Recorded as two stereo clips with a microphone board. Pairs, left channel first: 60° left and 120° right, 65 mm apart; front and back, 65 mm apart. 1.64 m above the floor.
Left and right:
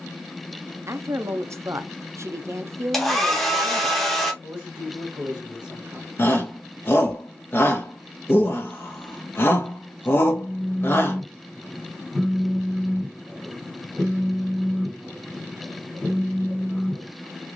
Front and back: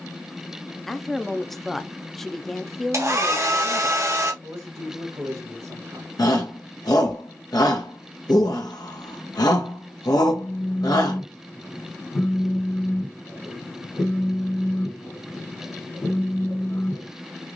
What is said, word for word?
After a moment's thought, she began feeling her way to the window. Was it due to a poison of some kind? Ah, oh, ah, ooh, ah, oh, ah.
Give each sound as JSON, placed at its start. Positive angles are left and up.
{"t": 0.9, "sound": "a woman speaking", "azimuth_deg": -85, "distance_m": 0.5}
{"t": 2.9, "sound": "a hair dryer", "azimuth_deg": 145, "distance_m": 1.3}
{"t": 4.4, "sound": "a man speaking", "azimuth_deg": 170, "distance_m": 1.5}
{"t": 6.2, "sound": "a shout", "azimuth_deg": 5, "distance_m": 1.2}
{"t": 10.3, "sound": "a phone buzzing", "azimuth_deg": -35, "distance_m": 1.9}